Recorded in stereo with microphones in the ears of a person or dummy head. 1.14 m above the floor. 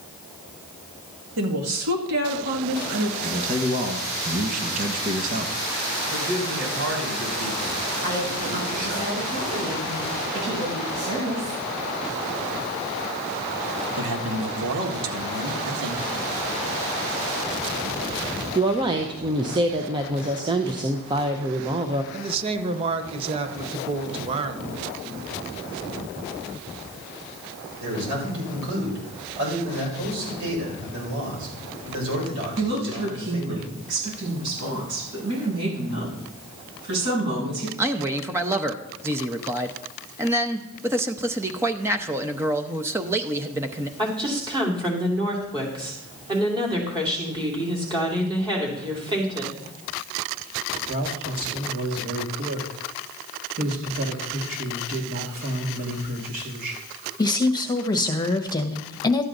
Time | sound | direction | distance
1.4 | a woman speaking | 70° right (ahead or behind) | 2 m
3.2 | a man speaking | 45° right (ahead or behind) | 1.6 m
6.1 | a man speaking | 75° right (ahead or behind) | 3.5 m
8.0 | a woman speaking | 50° right (ahead or behind) | 6.5 m
14.0 | a man speaking | 75° right (ahead or behind) | 1.8 m
18.6 | a woman speaking | 20° right (ahead or behind) | 0.7 m
22.1 | a man speaking | 30° right (ahead or behind) | 1.0 m
27.8 | a man speaking | 70° right (ahead or behind) | 5 m
32.6 | a woman speaking | 65° right (ahead or behind) | 7.5 m
37.8 | a man speaking | 10° right (ahead or behind) | 0.7 m
44.0 | a woman speaking | 25° right (ahead or behind) | 2.5 m
50.9 | a man speaking | 50° right (ahead or behind) | 2 m
57.2 | a woman speaking | 20° left (ahead or behind) | 1.0 m